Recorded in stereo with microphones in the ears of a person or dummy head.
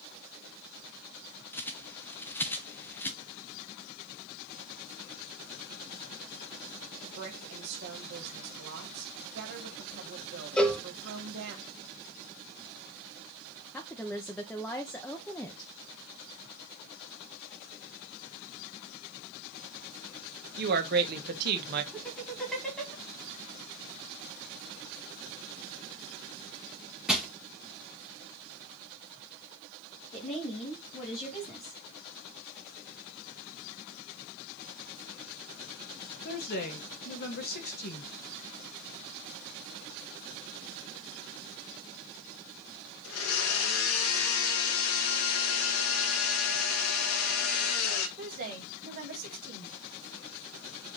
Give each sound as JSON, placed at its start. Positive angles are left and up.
{"t": 1.5, "sound": "a bird", "side_deg": 15, "distance_m": 0.8}
{"t": 7.0, "sound": "a woman speaking", "side_deg": -70, "distance_m": 2.0}
{"t": 10.6, "sound": "a cowbell", "side_deg": 5, "distance_m": 0.9}
{"t": 13.7, "sound": "a woman speaking", "side_deg": 10, "distance_m": 0.9}
{"t": 20.6, "sound": "a woman speaking", "side_deg": -55, "distance_m": 1.6}
{"t": 21.9, "sound": "laughter", "side_deg": 5, "distance_m": 3.5}
{"t": 27.1, "sound": "crushing", "side_deg": -5, "distance_m": 1.2}
{"t": 30.1, "sound": "a woman speaking", "side_deg": 35, "distance_m": 2.5}
{"t": 36.2, "sound": "a woman speaking", "side_deg": 50, "distance_m": 1.9}
{"t": 43.0, "sound": "a blender", "side_deg": 85, "distance_m": 1.9}
{"t": 48.2, "sound": "a woman speaking", "side_deg": -45, "distance_m": 3.0}